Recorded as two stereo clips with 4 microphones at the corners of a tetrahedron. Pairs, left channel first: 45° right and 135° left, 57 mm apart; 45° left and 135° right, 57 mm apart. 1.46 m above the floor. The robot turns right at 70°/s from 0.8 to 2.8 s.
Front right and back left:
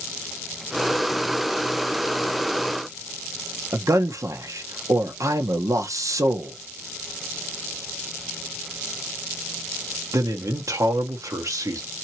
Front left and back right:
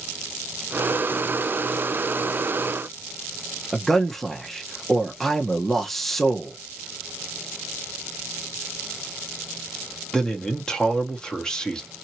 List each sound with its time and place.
3.7 s a man speaking: 130° left, 0.9 m
10.1 s a man speaking: 120° left, 1.2 m